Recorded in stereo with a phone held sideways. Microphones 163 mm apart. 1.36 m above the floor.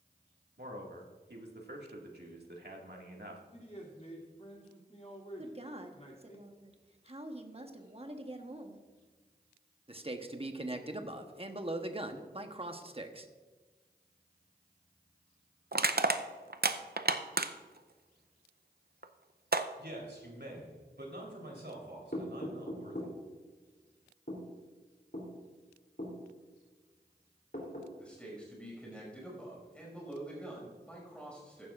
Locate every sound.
0.6 s a man speaking: 70° right (ahead or behind), 2.0 m
3.5 s a man speaking: 40° left (ahead or behind), 2.5 m
5.4 s a woman speaking: 35° right (ahead or behind), 1.2 m
9.9 s a man speaking: 35° right (ahead or behind), 0.9 m
15.7 s crushing: 65° right (ahead or behind), 0.6 m
19.8 s a man speaking: 75° right (ahead or behind), 3.5 m
22.1 s knocking: 60° left (ahead or behind), 3 m
28.0 s a man speaking: 5° left (ahead or behind), 5.5 m